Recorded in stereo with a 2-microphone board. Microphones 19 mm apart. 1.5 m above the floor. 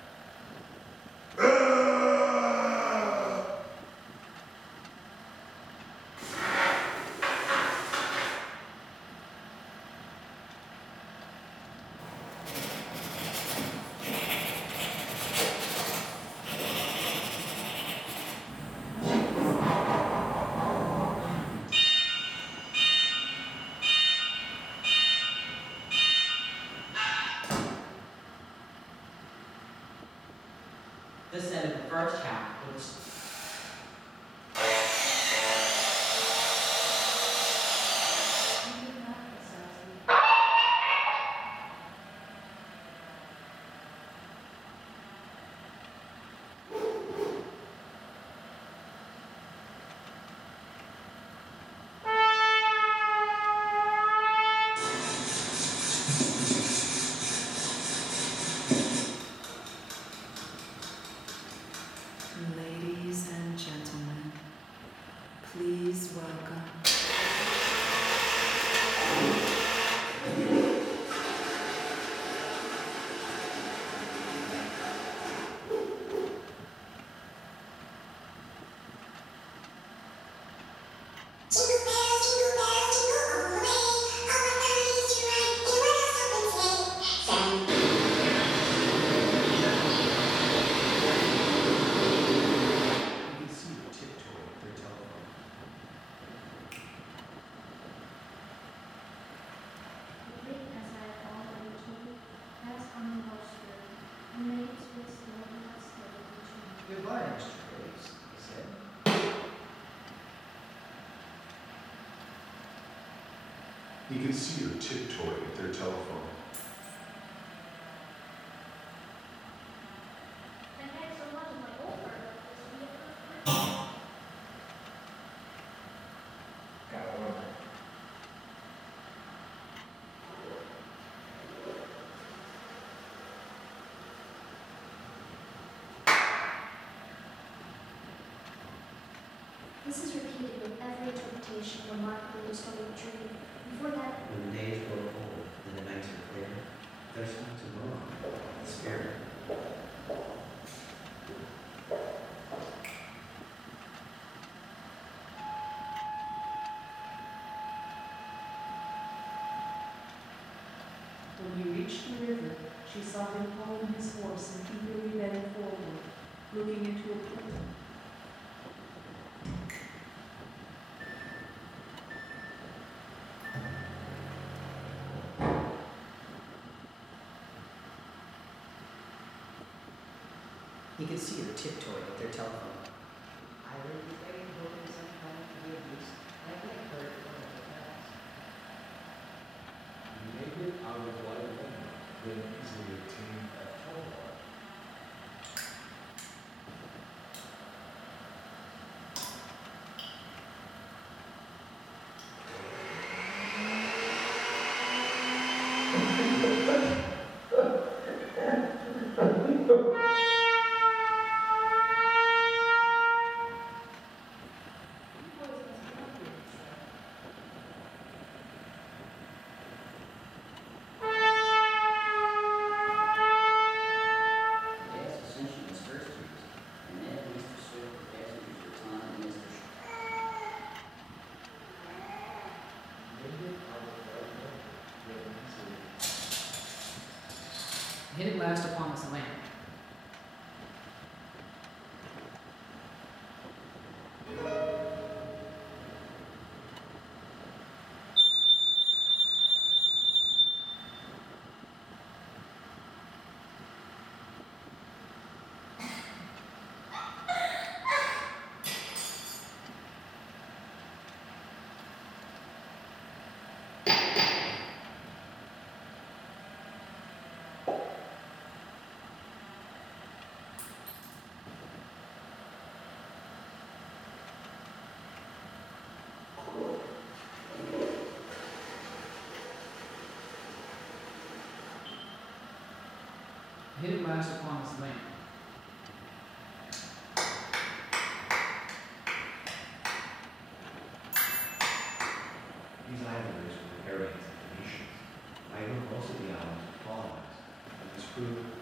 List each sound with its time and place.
1.4 s a shout: 25° right (ahead or behind), 1.7 m; by 3.4 s 35° right (ahead or behind), 0.8 m
6.2 s a crack: 5° right (ahead or behind), 1.6 m
12.0 s writing: 5° left (ahead or behind), 0.5 m
18.5 s laughter: 50° right (ahead or behind), 1.4 m
21.7 s an alarm: 30° right (ahead or behind), 1.2 m
27.4 s a door slam: 65° left (ahead or behind), 0.7 m
31.3 s a woman speaking: 25° right (ahead or behind), 1.7 m
33.0 s a hiss: 15° right (ahead or behind), 1.0 m
34.5 s sawing: 10° left (ahead or behind), 1.3 m
38.6 s a woman speaking: 20° left (ahead or behind), 1.5 m
40.1 s a scream: 40° left (ahead or behind), 0.9 m
46.7 s a whoosh: 65° right (ahead or behind), 1.0 m
52.0 s a trumpet: 10° right (ahead or behind), 1.7 m
54.8 s scissors: 20° right (ahead or behind), 0.7 m
59.1 s ticking: 30° left (ahead or behind), 1.0 m
62.4 s a woman speaking: 25° left (ahead or behind), 0.5 m
66.8 s a blender: 10° left (ahead or behind), 0.7 m
69.0 s a toilet flushing: 10° left (ahead or behind), 1.5 m
75.6 s a whoosh: 10° right (ahead or behind), 0.8 m
81.5 s singing: 20° right (ahead or behind), 2.0 m
87.7 s a bird: 15° right (ahead or behind), 1.3 m
93.3 s a man speaking: 5° right (ahead or behind), 1.1 m
96.7 s a finger snap: 20° left (ahead or behind), 0.5 m
100.3 s a woman speaking: 25° left (ahead or behind), 1.7 m
106.9 s a man speaking: centre (ahead or behind), 1.7 m
109.1 s a snare drum: 55° left (ahead or behind), 0.7 m
114.1 s a man speaking: 5° left (ahead or behind), 1.3 m
116.5 s a dropped coin: 10° right (ahead or behind), 1.3 m
120.8 s a woman speaking: 60° right (ahead or behind), 0.6 m
123.5 s a clunk: 30° left (ahead or behind), 0.7 m
126.9 s a man speaking: 25° right (ahead or behind), 0.6 m
130.2 s a toilet flushing: 20° left (ahead or behind), 1.5 m
136.1 s a clap: 50° left (ahead or behind), 0.6 m
139.8 s a woman speaking: 15° left (ahead or behind), 1.8 m
144.3 s a man speaking: 10° right (ahead or behind), 1.4 m
148.1 s footsteps: 5° left (ahead or behind), 1.8 m; by 152.7 s centre (ahead or behind), 2 m
152.8 s a finger snap: 35° left (ahead or behind), 0.8 m
155.3 s a flute: 5° left (ahead or behind), 1.7 m
161.4 s a woman speaking: 25° left (ahead or behind), 0.6 m
167.5 s a thud: 15° right (ahead or behind), 0.9 m
169.7 s a finger snap: 35° right (ahead or behind), 0.7 m
171.0 s a microwave: 60° right (ahead or behind), 0.6 m
175.4 s knocking: centre (ahead or behind), 1.4 m
181.0 s a man speaking: 15° right (ahead or behind), 0.7 m
183.6 s a man speaking: 40° left (ahead or behind), 0.8 m
190.1 s a man speaking: 10° left (ahead or behind), 1.3 m
195.4 s crushing: 70° right (ahead or behind), 0.7 m
202.4 s a blender: 30° left (ahead or behind), 1.0 m
205.9 s laughter: 25° left (ahead or behind), 1.1 m
209.9 s a trumpet: 20° right (ahead or behind), 1.4 m
215.2 s a woman speaking: 35° left (ahead or behind), 1.4 m
221.0 s a trumpet: centre (ahead or behind), 1.4 m
224.8 s a man speaking: 30° right (ahead or behind), 1.3 m
229.7 s a cat meowing: 5° right (ahead or behind), 1.2 m
233.0 s a man speaking: 5° right (ahead or behind), 1.9 m
236.0 s cutlery clinking: 25° left (ahead or behind), 0.8 m
238.1 s a man speaking: centre (ahead or behind), 0.7 m
244.3 s a piano: 45° right (ahead or behind), 1.2 m
248.2 s a fire alarm: 25° left (ahead or behind), 0.6 m
255.8 s a giggle: 25° left (ahead or behind), 1.0 m
258.6 s cutlery clinking: 60° right (ahead or behind), 1.1 m
263.9 s hammering: 75° left (ahead or behind), 0.5 m
267.7 s a pop: 15° right (ahead or behind), 1.2 m
270.6 s a clink: 30° right (ahead or behind), 1.7 m
276.4 s a toilet flushing: 55° left (ahead or behind), 0.7 m
281.9 s a bell: 15° right (ahead or behind), 1.5 m
283.8 s a man speaking: 5° left (ahead or behind), 0.5 m
286.7 s a clap: 50° left (ahead or behind), 0.9 m
291.1 s a chime: 20° right (ahead or behind), 1.8 m
292.9 s a man speaking: 15° left (ahead or behind), 1.5 m